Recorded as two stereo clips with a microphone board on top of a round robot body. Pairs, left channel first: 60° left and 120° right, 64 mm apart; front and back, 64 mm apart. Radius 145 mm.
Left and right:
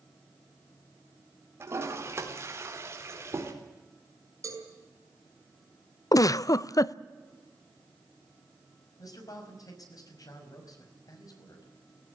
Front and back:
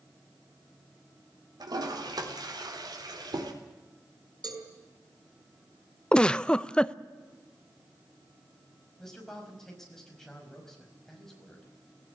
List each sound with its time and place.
1.6 s a toilet flushing: 170° right, 4 m
4.4 s a cowbell: 160° right, 6.5 m
6.1 s a giggle: 75° left, 0.6 m
9.0 s a man speaking: 85° left, 5.5 m